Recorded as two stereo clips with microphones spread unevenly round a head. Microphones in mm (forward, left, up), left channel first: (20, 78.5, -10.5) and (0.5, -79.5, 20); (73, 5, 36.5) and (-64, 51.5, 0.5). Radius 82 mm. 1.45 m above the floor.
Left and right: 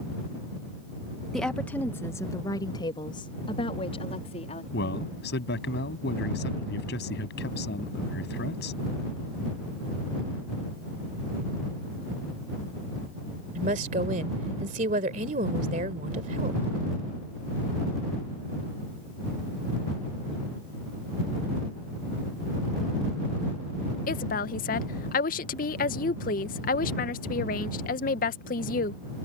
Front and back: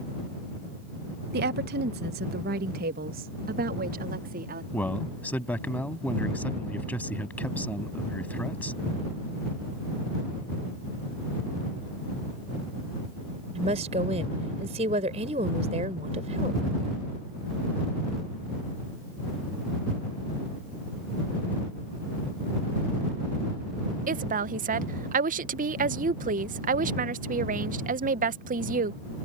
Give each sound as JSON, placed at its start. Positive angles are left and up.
{"t": 1.3, "sound": "a woman speaking", "azimuth_deg": 170}
{"t": 4.7, "sound": "a man speaking", "azimuth_deg": 60}
{"t": 13.6, "sound": "a woman speaking", "azimuth_deg": -140}
{"t": 24.1, "sound": "a woman speaking", "azimuth_deg": 125}